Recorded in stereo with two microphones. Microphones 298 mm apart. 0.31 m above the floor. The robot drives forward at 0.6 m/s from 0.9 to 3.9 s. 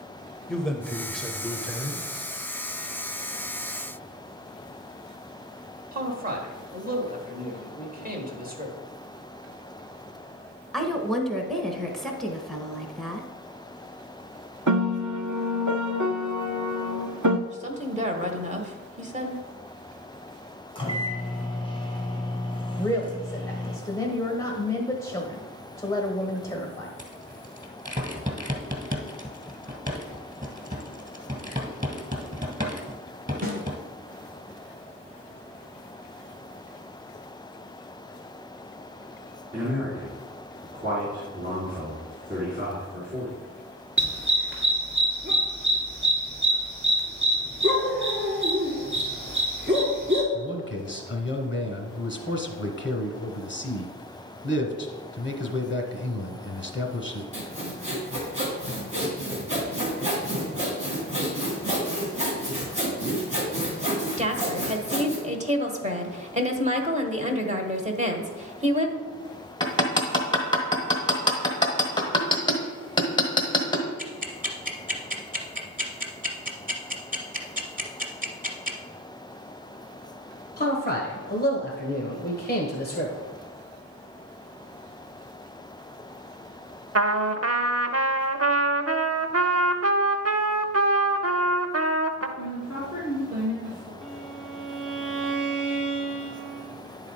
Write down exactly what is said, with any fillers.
You've been paid, said the lieutenant. On a Friday, a little after noon, we came to this river. I don't wonder a bit at her accepting a fellow like that. Something there, right enough, he said. Really, said Agnes, to them you are not men but children, to let a woman terrify you. An American, quiet, long fellow, thirty-five or forty. In one case, a young man who was forcibly carried over the sea lived to make his way back to England and establish it. Jasper had seized a table spread, and as Michael and the undergardeners advanced, he went. On a Friday, a little after noon, we came to this river.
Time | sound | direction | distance
0.5 | a man speaking | centre (ahead or behind) | 0.9 m
5.9 | a man speaking | 30° right (ahead or behind) | 1.5 m
10.7 | a woman speaking | centre (ahead or behind) | 0.9 m
14.7 | a piano | 80° right | 0.7 m
17.5 | a woman speaking | 25° right (ahead or behind) | 1.1 m
20.8 | a microwave | 15° left (ahead or behind) | 1.7 m
22.8 | a woman speaking | 10° left (ahead or behind) | 1.1 m
27.0 | a rattle | 25° right (ahead or behind) | 1.5 m
33.4 | a snare drum | 30° right (ahead or behind) | 1.7 m
39.5 | a man speaking | 30° right (ahead or behind) | 3 m
44.0 | a dog barking | 40° right (ahead or behind) | 2.5 m
50.3 | a man speaking | 40° left (ahead or behind) | 1.2 m
57.3 | sawing | 20° right (ahead or behind) | 3 m
64.2 | a woman speaking | 25° right (ahead or behind) | 1.0 m
69.6 | hammering | 15° left (ahead or behind) | 1.1 m
74.0 | ticking | 30° right (ahead or behind) | 1.0 m
80.6 | a man speaking | 30° left (ahead or behind) | 1.6 m
87.0 | a trumpet | 50° right (ahead or behind) | 0.6 m
92.4 | a woman speaking | 10° right (ahead or behind) | 3 m
94.0 | a violin | centre (ahead or behind) | 1.5 m